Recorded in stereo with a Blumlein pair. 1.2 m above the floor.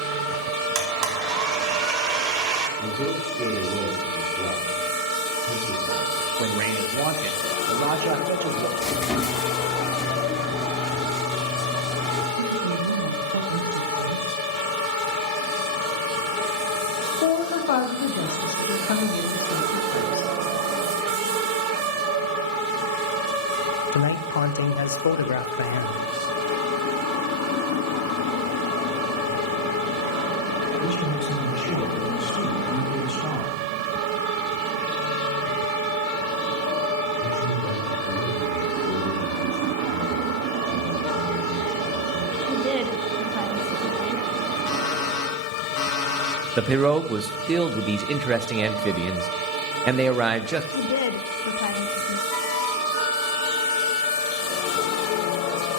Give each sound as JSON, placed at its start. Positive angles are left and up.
{"t": 0.8, "sound": "a blender", "azimuth_deg": -35, "distance_m": 2.0}
{"t": 2.8, "sound": "a man speaking", "azimuth_deg": 5, "distance_m": 4.0}
{"t": 6.4, "sound": "a man speaking", "azimuth_deg": -55, "distance_m": 1.0}
{"t": 8.8, "sound": "a squeak", "azimuth_deg": 10, "distance_m": 2.0}
{"t": 12.4, "sound": "a woman speaking", "azimuth_deg": -70, "distance_m": 1.1}
{"t": 17.2, "sound": "a woman speaking", "azimuth_deg": 60, "distance_m": 1.3}
{"t": 23.9, "sound": "a man speaking", "azimuth_deg": 65, "distance_m": 0.6}
{"t": 30.8, "sound": "a man speaking", "azimuth_deg": 35, "distance_m": 3.5}
{"t": 37.2, "sound": "a man speaking", "azimuth_deg": 60, "distance_m": 4.5}
{"t": 42.5, "sound": "a woman speaking", "azimuth_deg": -20, "distance_m": 1.7}
{"t": 44.7, "sound": "an alarm clock", "azimuth_deg": 40, "distance_m": 3.5}
{"t": 46.6, "sound": "a man speaking", "azimuth_deg": -15, "distance_m": 0.8}
{"t": 50.7, "sound": "a woman speaking", "azimuth_deg": 65, "distance_m": 0.5}
{"t": 52.3, "sound": "a flute", "azimuth_deg": 50, "distance_m": 7.0}